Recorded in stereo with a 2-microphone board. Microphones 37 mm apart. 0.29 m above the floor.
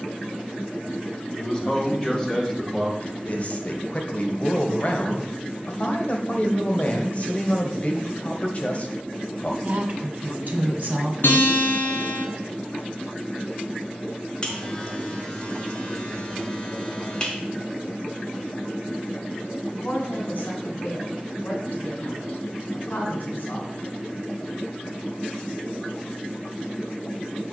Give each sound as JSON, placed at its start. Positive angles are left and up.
{"t": 1.4, "sound": "a man speaking", "side_deg": 15, "distance_m": 1.3}
{"t": 3.0, "sound": "a man speaking", "side_deg": 35, "distance_m": 1.2}
{"t": 9.6, "sound": "a woman speaking", "side_deg": -50, "distance_m": 1.6}
{"t": 11.2, "sound": "a guitar", "side_deg": 70, "distance_m": 2.0}
{"t": 14.4, "sound": "a buzzer", "side_deg": 25, "distance_m": 1.3}
{"t": 19.7, "sound": "a woman speaking", "side_deg": 50, "distance_m": 2.5}